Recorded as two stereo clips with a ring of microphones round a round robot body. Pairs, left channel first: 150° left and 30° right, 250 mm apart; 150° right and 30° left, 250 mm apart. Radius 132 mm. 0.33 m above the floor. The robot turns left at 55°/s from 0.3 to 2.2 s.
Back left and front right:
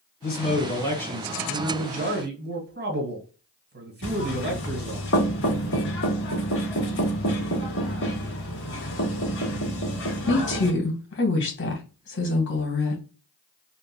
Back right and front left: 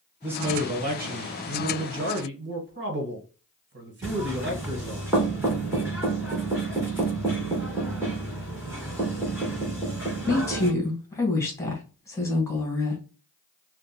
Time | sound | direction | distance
0.2 | a man speaking | 110° left | 1.6 m
4.0 | knocking | 110° left | 2 m
10.3 | a woman speaking | 135° left | 1.9 m